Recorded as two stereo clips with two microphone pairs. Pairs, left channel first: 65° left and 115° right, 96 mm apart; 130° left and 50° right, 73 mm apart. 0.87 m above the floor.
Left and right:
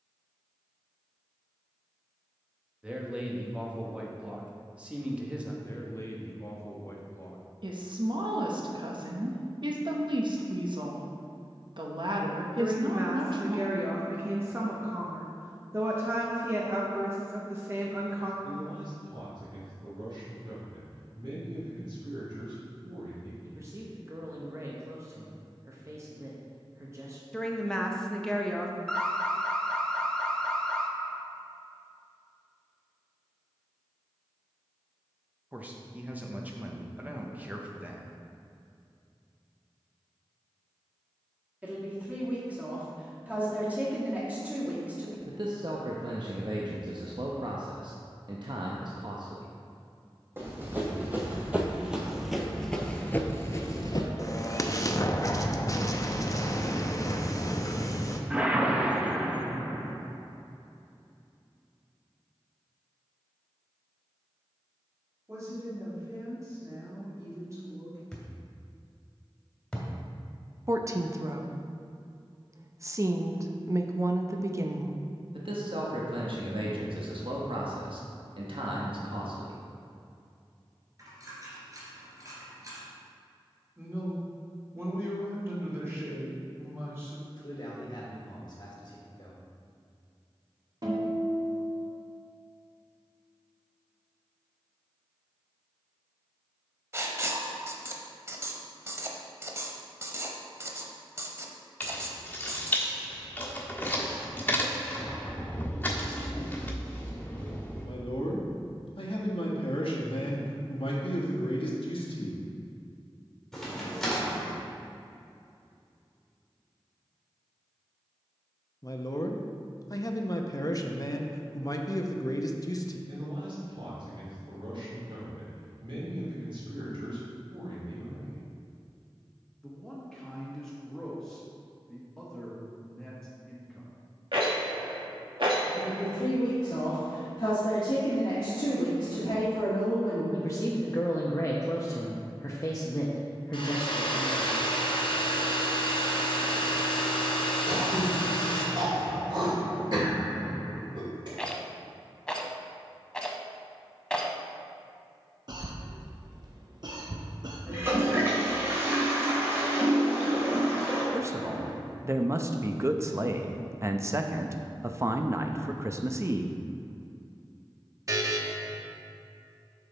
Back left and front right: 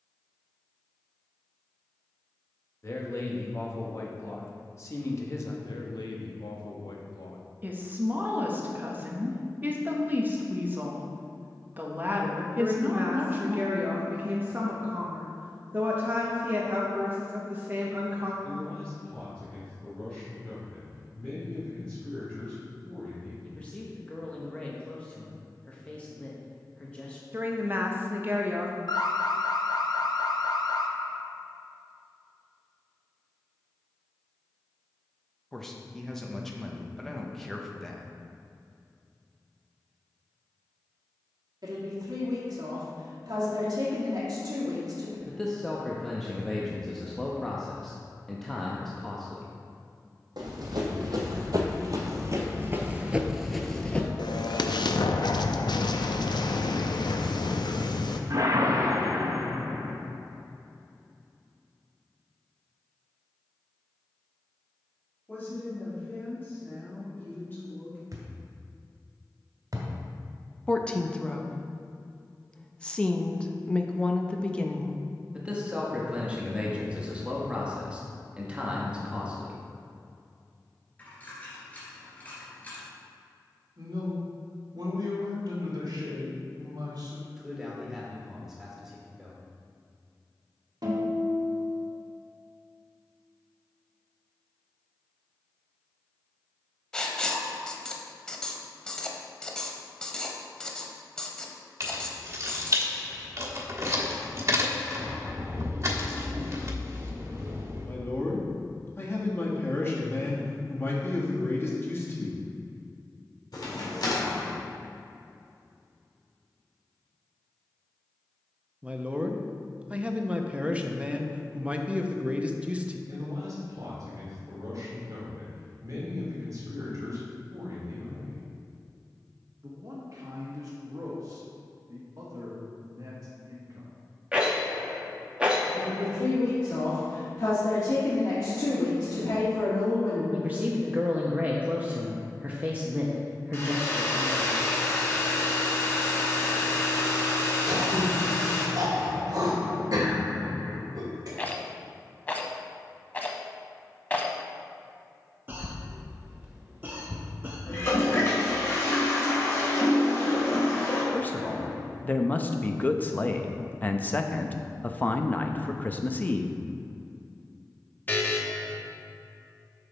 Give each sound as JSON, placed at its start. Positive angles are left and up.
{"t": 2.8, "sound": "a man speaking", "azimuth_deg": 170, "distance_m": 1.2}
{"t": 5.6, "sound": "a man speaking", "azimuth_deg": 125, "distance_m": 1.0}
{"t": 7.6, "sound": "a woman speaking", "azimuth_deg": -105, "distance_m": 0.9}
{"t": 12.6, "sound": "a woman speaking", "azimuth_deg": -70, "distance_m": 0.8}
{"t": 18.4, "sound": "a man speaking", "azimuth_deg": -155, "distance_m": 2.5}
{"t": 23.4, "sound": "a man speaking", "azimuth_deg": -165, "distance_m": 0.9}
{"t": 27.3, "sound": "a woman speaking", "azimuth_deg": -10, "distance_m": 0.9}
{"t": 28.9, "sound": "an alarm", "azimuth_deg": 150, "distance_m": 0.7}
{"t": 35.5, "sound": "a man speaking", "azimuth_deg": -155, "distance_m": 0.8}
{"t": 41.6, "sound": "a woman speaking", "azimuth_deg": -40, "distance_m": 2.0}
{"t": 45.3, "sound": "a man speaking", "azimuth_deg": -145, "distance_m": 0.7}
{"t": 50.4, "sound": "running footsteps", "azimuth_deg": -50, "distance_m": 2.0}
{"t": 54.2, "sound": "an explosion", "azimuth_deg": 120, "distance_m": 0.5}
{"t": 58.3, "sound": "a whoosh", "azimuth_deg": -35, "distance_m": 0.7}
{"t": 65.3, "sound": "a woman speaking", "azimuth_deg": -170, "distance_m": 2.5}
{"t": 68.1, "sound": "a thud", "azimuth_deg": -15, "distance_m": 1.7}
{"t": 70.7, "sound": "a woman speaking", "azimuth_deg": -160, "distance_m": 0.6}
{"t": 75.3, "sound": "a man speaking", "azimuth_deg": -120, "distance_m": 1.3}
{"t": 81.0, "sound": "a dropped coin", "azimuth_deg": -165, "distance_m": 2.5}
{"t": 83.8, "sound": "a man speaking", "azimuth_deg": -50, "distance_m": 2.5}
{"t": 87.4, "sound": "a man speaking", "azimuth_deg": 40, "distance_m": 1.5}
{"t": 90.8, "sound": "a guitar", "azimuth_deg": -70, "distance_m": 1.9}
{"t": 96.9, "sound": "writing", "azimuth_deg": -160, "distance_m": 0.8}
{"t": 101.8, "sound": "keys jangling", "azimuth_deg": -5, "distance_m": 1.3}
{"t": 107.8, "sound": "a man speaking", "azimuth_deg": 75, "distance_m": 1.5}
{"t": 113.5, "sound": "a crack", "azimuth_deg": 150, "distance_m": 2.0}
{"t": 118.8, "sound": "a man speaking", "azimuth_deg": 25, "distance_m": 0.7}
{"t": 123.1, "sound": "a man speaking", "azimuth_deg": -85, "distance_m": 2.5}
{"t": 129.6, "sound": "a man speaking", "azimuth_deg": -15, "distance_m": 1.2}
{"t": 134.3, "sound": "a rattle", "azimuth_deg": -120, "distance_m": 1.9}
{"t": 135.7, "sound": "a woman speaking", "azimuth_deg": 100, "distance_m": 2.0}
{"t": 140.3, "sound": "a man speaking", "azimuth_deg": 15, "distance_m": 0.7}
{"t": 143.5, "sound": "a hair dryer", "azimuth_deg": 80, "distance_m": 1.7}
{"t": 147.7, "sound": "throat clearing", "azimuth_deg": -75, "distance_m": 2.5}
{"t": 151.4, "sound": "a rattle", "azimuth_deg": 135, "distance_m": 0.7}
{"t": 155.5, "sound": "a cough", "azimuth_deg": -100, "distance_m": 0.5}
{"t": 157.7, "sound": "a toilet flushing", "azimuth_deg": 180, "distance_m": 2.0}
{"t": 161.1, "sound": "a man speaking", "azimuth_deg": -170, "distance_m": 0.5}
{"t": 168.1, "sound": "a buzzer", "azimuth_deg": -170, "distance_m": 0.8}